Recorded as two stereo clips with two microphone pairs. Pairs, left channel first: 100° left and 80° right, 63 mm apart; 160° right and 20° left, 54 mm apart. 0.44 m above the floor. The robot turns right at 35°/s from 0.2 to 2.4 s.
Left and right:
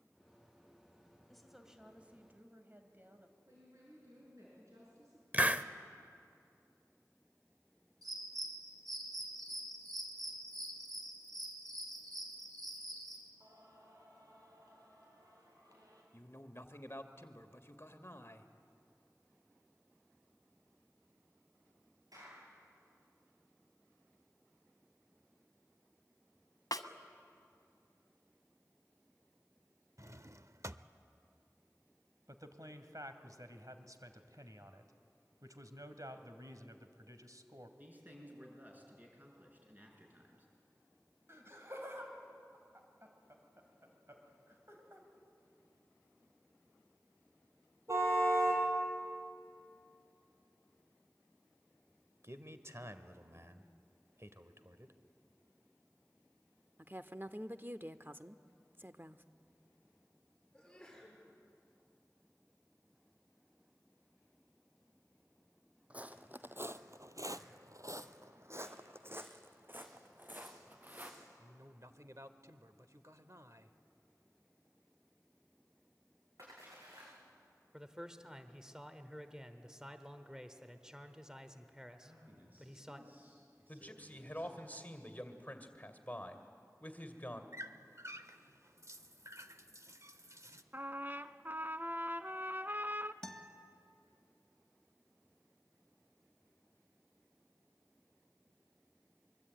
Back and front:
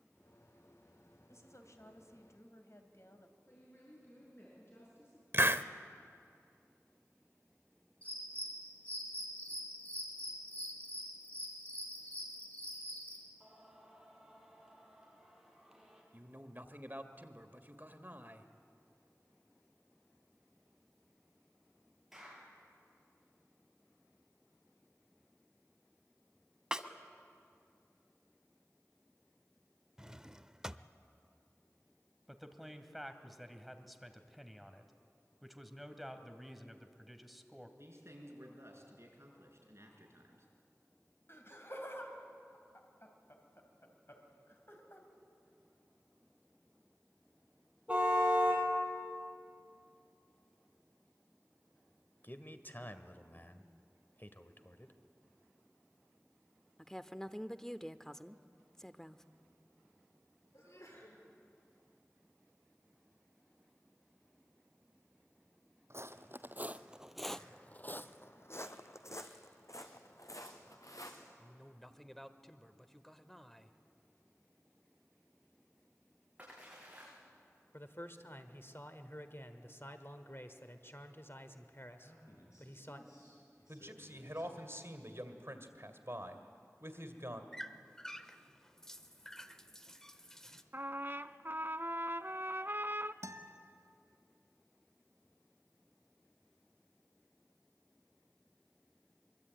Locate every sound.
1.3 s a woman speaking: 170° right, 2.5 m; by 3.4 s 135° right, 2.5 m
3.5 s a woman speaking: 115° right, 6 m
5.3 s a hiss: 15° right, 0.8 m
8.0 s a bird: 95° right, 3 m
13.4 s singing: 60° right, 5.5 m
16.1 s a man speaking: 65° left, 1.3 m
22.1 s a clap: 65° right, 9.5 m
26.7 s a snare drum: 95° left, 1.1 m
30.0 s a drawer: 55° right, 0.6 m
32.3 s a man speaking: 65° right, 2 m
37.8 s a man speaking: 15° right, 5.5 m
41.3 s laughter: 120° right, 3 m
47.9 s a car horn: 45° right, 5 m
52.2 s a man speaking: 115° right, 1.5 m
56.8 s a woman speaking: 85° right, 0.8 m
60.5 s a sneeze: straight behind, 8.5 m
65.9 s footsteps: 10° right, 1.4 m; by 71.3 s 140° right, 3.5 m
71.4 s a man speaking: 75° right, 1.3 m
76.4 s a splash: 45° right, 8 m
77.7 s a man speaking: 155° right, 1.5 m
82.0 s a man speaking: 140° right, 7.5 m
83.7 s a man speaking: 45° left, 2 m
87.5 s a squeak: 80° right, 1.0 m
90.7 s a trumpet: 25° right, 0.7 m
93.2 s a guitar: 20° left, 1.8 m